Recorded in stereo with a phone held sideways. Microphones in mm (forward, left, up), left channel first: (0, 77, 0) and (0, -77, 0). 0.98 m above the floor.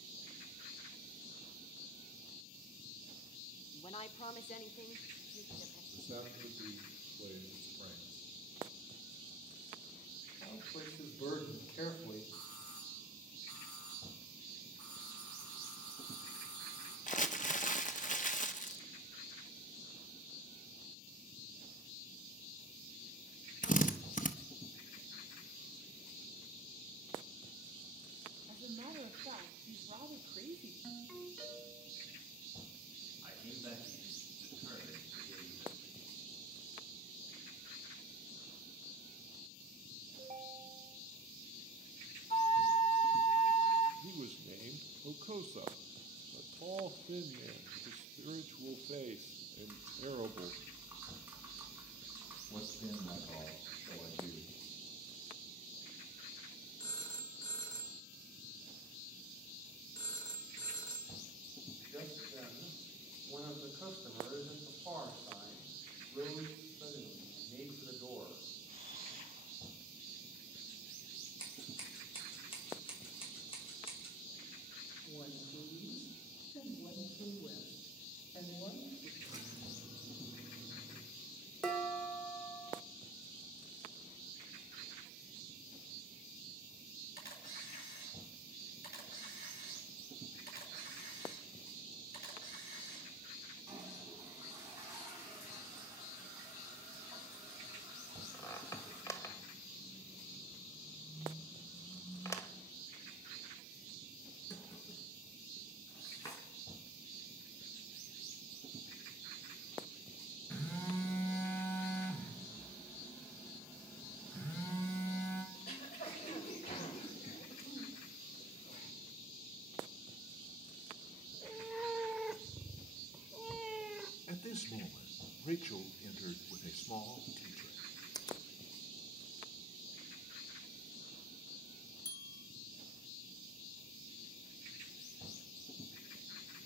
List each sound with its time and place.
3.7 s a woman speaking: 30° left (ahead or behind), 0.5 m; by 5.8 s 70° left (ahead or behind), 1.5 m
5.9 s a man speaking: 55° right (ahead or behind), 1.8 m
10.4 s a man speaking: 70° left (ahead or behind), 3.5 m
12.3 s a doorbell: 35° left (ahead or behind), 7.5 m
17.1 s crumpling: 55° left (ahead or behind), 1.0 m
23.6 s a drill: 60° left (ahead or behind), 0.9 m
28.5 s a woman speaking: 45° right (ahead or behind), 1.6 m
30.8 s a ringtone: 5° left (ahead or behind), 3 m
33.2 s a man speaking: 10° right (ahead or behind), 9 m
40.2 s a ringtone: 45° right (ahead or behind), 1.4 m
42.3 s a flute: 45° left (ahead or behind), 0.9 m
44.0 s a man speaking: 50° right (ahead or behind), 0.7 m
49.5 s typing on a keyboard: 10° right (ahead or behind), 3.5 m
52.5 s a man speaking: 35° left (ahead or behind), 6 m
56.8 s a phone ringing: 25° left (ahead or behind), 1.4 m
61.9 s a man speaking: 5° right (ahead or behind), 5 m
68.7 s a camera shutter: 40° right (ahead or behind), 5.5 m
71.4 s scissors: 35° left (ahead or behind), 4.5 m
75.0 s a woman speaking: 55° left (ahead or behind), 9 m
79.2 s a splash: 25° right (ahead or behind), 4 m
81.6 s dishes clattering: 5° left (ahead or behind), 1.7 m
87.2 s a camera shutter: 70° left (ahead or behind), 7 m
93.7 s a toilet flushing: 20° right (ahead or behind), 7 m
98.3 s a squeak: 20° left (ahead or behind), 1.4 m
104.5 s a drawer: 25° left (ahead or behind), 4.5 m
110.5 s a phone buzzing: 15° left (ahead or behind), 3.5 m
115.5 s throat clearing: 85° left, 5.5 m
121.3 s a cat meowing: 5° right (ahead or behind), 0.7 m
124.3 s a man speaking: 45° left (ahead or behind), 1.1 m
128.1 s a finger snap: 25° left (ahead or behind), 0.8 m
132.1 s a bell: 75° left (ahead or behind), 2.5 m